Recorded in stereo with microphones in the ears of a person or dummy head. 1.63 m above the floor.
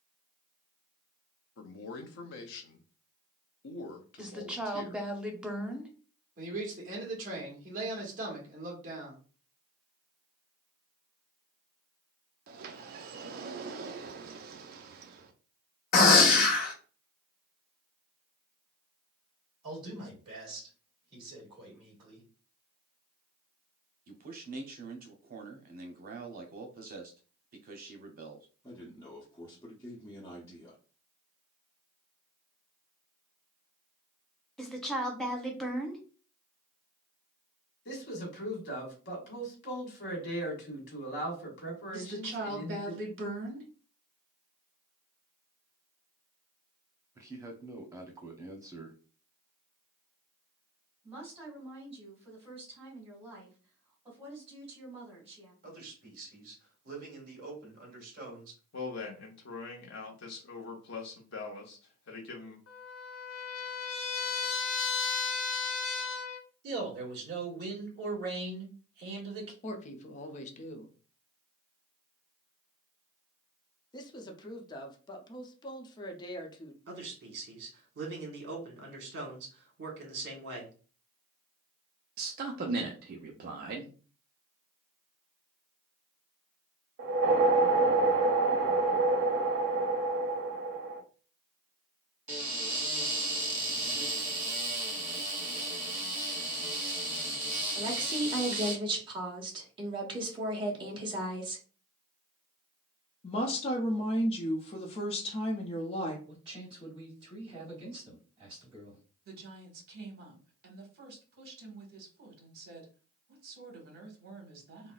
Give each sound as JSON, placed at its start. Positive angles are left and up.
{"t": 1.6, "sound": "a man speaking", "side_deg": 70, "distance_m": 0.6}
{"t": 4.2, "sound": "a woman speaking", "side_deg": -5, "distance_m": 0.5}
{"t": 6.4, "sound": "a man speaking", "side_deg": -50, "distance_m": 1.1}
{"t": 12.5, "sound": "a sliding door", "side_deg": -55, "distance_m": 0.5}
{"t": 15.9, "sound": "a gunshot", "side_deg": 60, "distance_m": 1.2}
{"t": 19.6, "sound": "a man speaking", "side_deg": -30, "distance_m": 2.0}
{"t": 24.1, "sound": "a man speaking", "side_deg": -45, "distance_m": 0.6}
{"t": 28.6, "sound": "a man speaking", "side_deg": 10, "distance_m": 0.7}
{"t": 34.6, "sound": "a woman speaking", "side_deg": 5, "distance_m": 0.8}
{"t": 37.9, "sound": "a man speaking", "side_deg": 70, "distance_m": 1.6}
{"t": 41.9, "sound": "a woman speaking", "side_deg": -65, "distance_m": 1.9}
{"t": 47.1, "sound": "a man speaking", "side_deg": -15, "distance_m": 0.6}
{"t": 51.0, "sound": "a woman speaking", "side_deg": -30, "distance_m": 2.0}
{"t": 55.6, "sound": "a man speaking", "side_deg": -50, "distance_m": 1.9}
{"t": 58.7, "sound": "a man speaking", "side_deg": 75, "distance_m": 0.8}
{"t": 62.7, "sound": "a trumpet", "side_deg": 80, "distance_m": 0.7}
{"t": 66.6, "sound": "a man speaking", "side_deg": -65, "distance_m": 2.0}
{"t": 69.6, "sound": "a man speaking", "side_deg": 45, "distance_m": 0.6}
{"t": 73.9, "sound": "a man speaking", "side_deg": 25, "distance_m": 0.7}
{"t": 76.9, "sound": "a man speaking", "side_deg": -70, "distance_m": 1.4}
{"t": 82.2, "sound": "a man speaking", "side_deg": -55, "distance_m": 0.6}
{"t": 87.0, "sound": "a whoosh", "side_deg": -65, "distance_m": 0.6}
{"t": 92.3, "sound": "a cupboard door", "side_deg": -15, "distance_m": 1.8}
{"t": 97.8, "sound": "a woman speaking", "side_deg": -30, "distance_m": 1.2}
{"t": 103.2, "sound": "a woman speaking", "side_deg": 30, "distance_m": 0.6}
{"t": 106.3, "sound": "a man speaking", "side_deg": -30, "distance_m": 2.0}
{"t": 109.2, "sound": "a woman speaking", "side_deg": -60, "distance_m": 1.6}